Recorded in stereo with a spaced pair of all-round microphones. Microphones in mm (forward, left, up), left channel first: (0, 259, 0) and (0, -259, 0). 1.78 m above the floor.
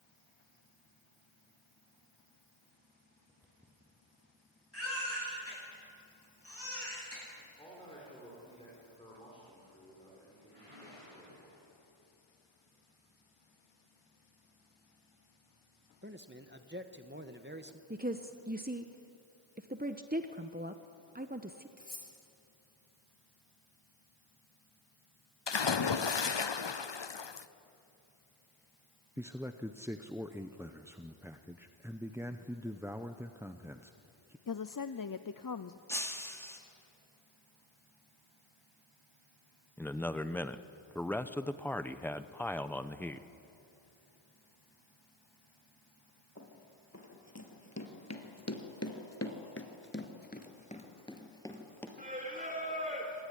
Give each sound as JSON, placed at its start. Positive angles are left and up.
{"t": 3.3, "sound": "footsteps", "side_deg": -5, "distance_m": 3.5}
{"t": 4.7, "sound": "a baby crying", "side_deg": 25, "distance_m": 9.5}
{"t": 7.6, "sound": "a man speaking", "side_deg": 10, "distance_m": 5.0}
{"t": 10.5, "sound": "a whoosh", "side_deg": -85, "distance_m": 9.5}
{"t": 16.0, "sound": "a man speaking", "side_deg": -20, "distance_m": 1.3}
{"t": 17.9, "sound": "a woman speaking", "side_deg": -20, "distance_m": 0.8}
{"t": 21.8, "sound": "cutlery clinking", "side_deg": 15, "distance_m": 4.0}
{"t": 25.5, "sound": "a splash", "side_deg": 55, "distance_m": 0.7}
{"t": 29.2, "sound": "a man speaking", "side_deg": -5, "distance_m": 0.7}
{"t": 34.5, "sound": "a woman speaking", "side_deg": 40, "distance_m": 0.6}
{"t": 35.9, "sound": "breaking glass", "side_deg": 5, "distance_m": 2.0}
{"t": 39.8, "sound": "a man speaking", "side_deg": 5, "distance_m": 0.8}
{"t": 46.4, "sound": "running footsteps", "side_deg": 30, "distance_m": 3.5}
{"t": 52.0, "sound": "singing", "side_deg": -15, "distance_m": 2.5}